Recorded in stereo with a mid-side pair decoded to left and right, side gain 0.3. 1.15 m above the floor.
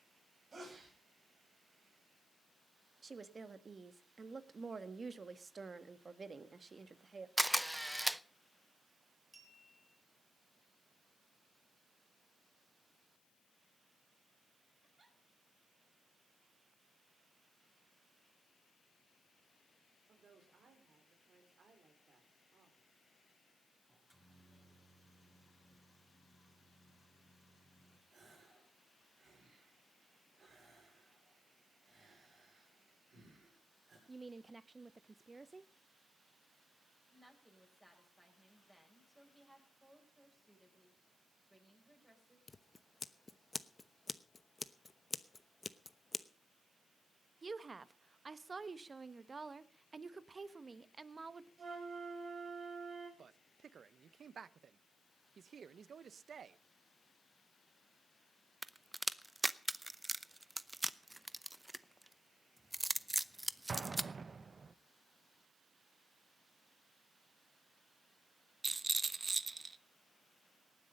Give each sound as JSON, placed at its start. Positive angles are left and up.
{"t": 0.5, "sound": "a sneeze", "azimuth_deg": -55, "distance_m": 8.0}
{"t": 3.0, "sound": "a woman speaking", "azimuth_deg": -50, "distance_m": 1.5}
{"t": 7.4, "sound": "a camera shutter", "azimuth_deg": -10, "distance_m": 0.6}
{"t": 9.3, "sound": "a clink", "azimuth_deg": -20, "distance_m": 5.0}
{"t": 14.8, "sound": "a giggle", "azimuth_deg": -45, "distance_m": 4.5}
{"t": 20.1, "sound": "a woman speaking", "azimuth_deg": -65, "distance_m": 4.5}
{"t": 23.9, "sound": "a microwave", "azimuth_deg": -20, "distance_m": 6.5}
{"t": 28.1, "sound": "a gasp", "azimuth_deg": -70, "distance_m": 8.5}
{"t": 34.1, "sound": "a woman speaking", "azimuth_deg": -35, "distance_m": 0.5}
{"t": 37.1, "sound": "a woman speaking", "azimuth_deg": -15, "distance_m": 6.5}
{"t": 42.5, "sound": "scissors", "azimuth_deg": 30, "distance_m": 0.9}
{"t": 47.4, "sound": "a woman speaking", "azimuth_deg": -45, "distance_m": 1.0}
{"t": 51.6, "sound": "a flute", "azimuth_deg": -65, "distance_m": 5.5}
{"t": 53.2, "sound": "a man speaking", "azimuth_deg": -65, "distance_m": 0.7}
{"t": 58.6, "sound": "a crack", "azimuth_deg": -20, "distance_m": 0.7}
{"t": 63.7, "sound": "an explosion", "azimuth_deg": -50, "distance_m": 0.8}
{"t": 68.6, "sound": "a rattle", "azimuth_deg": -40, "distance_m": 0.8}